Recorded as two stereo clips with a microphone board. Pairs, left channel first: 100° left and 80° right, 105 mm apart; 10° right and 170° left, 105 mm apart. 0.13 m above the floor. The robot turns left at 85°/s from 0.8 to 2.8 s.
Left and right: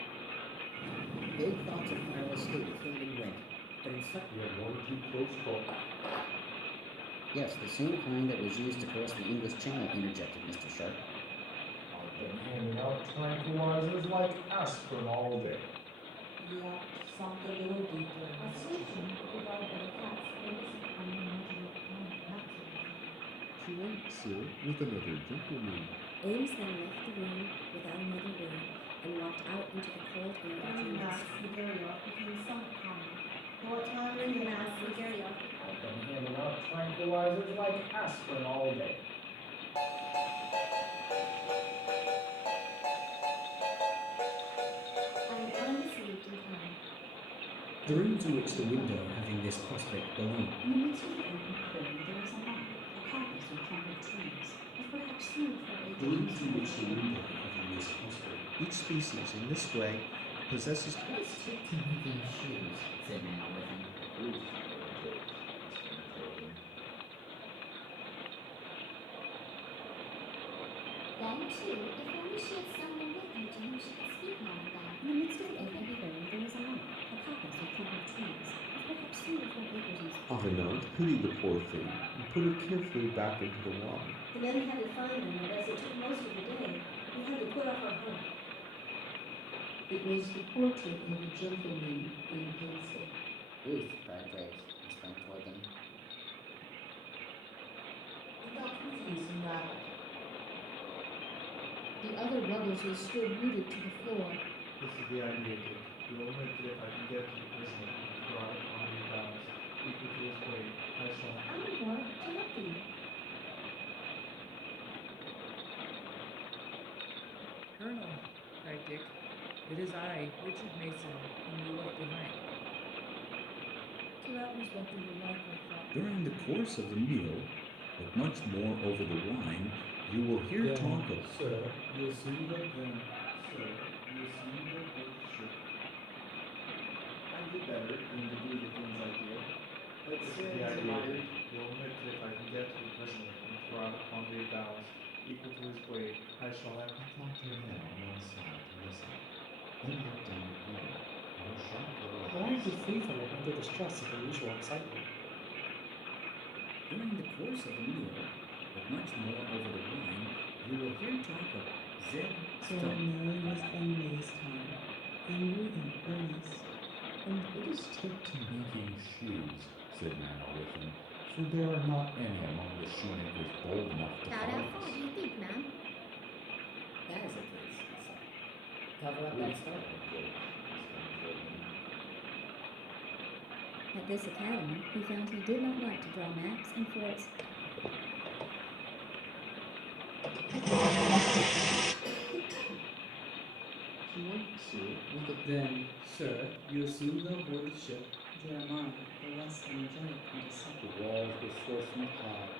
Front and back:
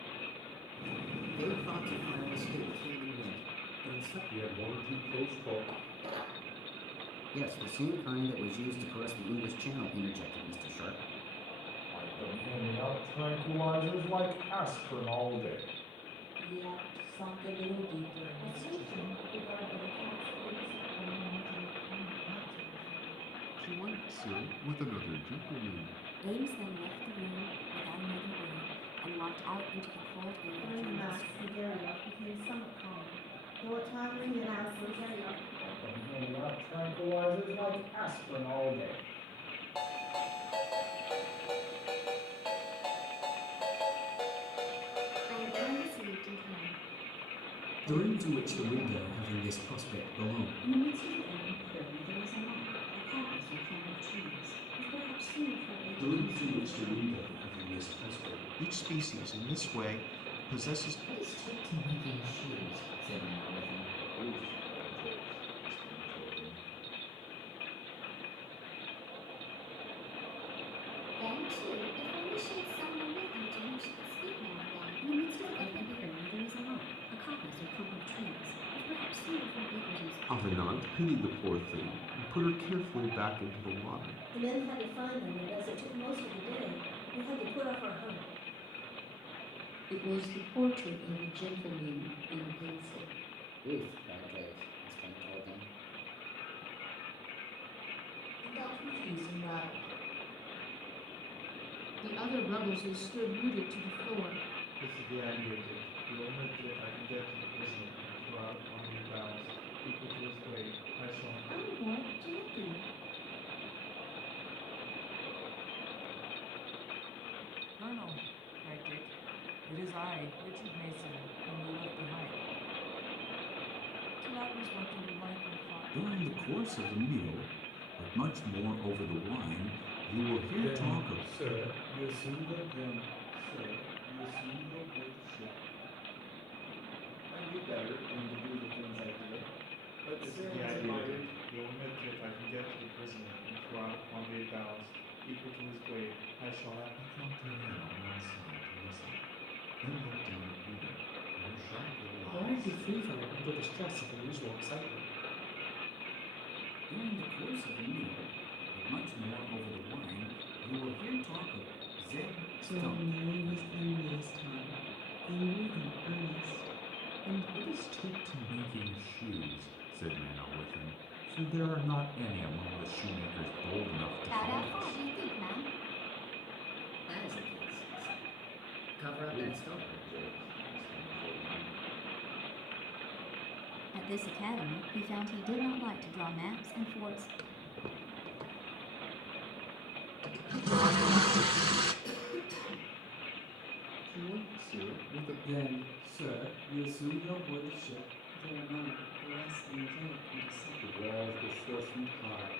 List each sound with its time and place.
1.4 s a man speaking: 75° right, 2.0 m; by 4.2 s 165° left, 2.0 m
4.3 s a man speaking: 85° left, 4.5 m
5.7 s dishes clattering: 160° left, 2 m
7.3 s a man speaking: 110° left, 1.3 m
11.9 s a man speaking: 75° right, 5.5 m
16.4 s a woman speaking: 55° right, 4.5 m
18.4 s a woman speaking: 25° left, 2.5 m
20.9 s a woman speaking: 35° right, 4.5 m
23.6 s a man speaking: 110° right, 1.2 m
26.2 s a woman speaking: 120° left, 1.1 m
30.6 s a woman speaking: 55° right, 5.5 m
34.1 s a woman speaking: 165° right, 2 m
35.6 s a man speaking: 30° left, 4 m
39.8 s a ringtone: 80° left, 3.5 m
45.3 s a woman speaking: 80° left, 3 m
47.9 s a man speaking: 30° right, 1.9 m
50.6 s a woman speaking: 5° left, 4.5 m
56.0 s a man speaking: 95° left, 5.5 m
58.6 s a man speaking: 85° right, 1.3 m
61.1 s a man speaking: 10° right, 6.5 m
64.2 s a man speaking: 25° right, 6.5 m
71.1 s a woman speaking: 115° left, 3.5 m
75.0 s a woman speaking: 85° right, 1.9 m
80.3 s a man speaking: 120° right, 1.5 m
84.3 s a woman speaking: 100° left, 5 m
89.9 s a woman speaking: 75° left, 4.5 m
93.6 s a man speaking: 175° right, 3 m
98.4 s a woman speaking: 40° right, 6 m
102.0 s a woman speaking: 65° left, 2 m
104.8 s a man speaking: 140° left, 4 m
111.5 s a woman speaking: straight ahead, 5.5 m
117.8 s a woman speaking: 165° right, 1.2 m
124.2 s a woman speaking: 110° right, 1.5 m
125.9 s a man speaking: straight behind, 1.3 m
130.6 s a man speaking: 105° right, 3.5 m
132.7 s a man speaking: 120° left, 7 m
137.3 s a man speaking: 125° left, 6.5 m
140.2 s a man speaking: 110° left, 3.5 m
147.0 s a man speaking: 110° right, 2.5 m
152.3 s a man speaking: 5° left, 2.5 m
156.9 s a man speaking: 5° left, 1.7 m
162.6 s a woman speaking: 160° left, 1.7 m
167.5 s a man speaking: 65° right, 1.5 m
174.3 s a woman speaking: 5° left, 1.3 m
177.1 s a man speaking: 90° left, 2 m
179.3 s a man speaking: 105° left, 2 m
183.9 s a woman speaking: 90° right, 1.3 m
187.4 s a toilet flushing: 170° right, 0.6 m
192.0 s a cough: straight ahead, 2.5 m
194.1 s a man speaking: 120° right, 2.5 m
195.4 s a man speaking: straight ahead, 1.9 m
198.3 s a woman speaking: 15° left, 2.5 m
200.8 s a man speaking: 50° right, 1.8 m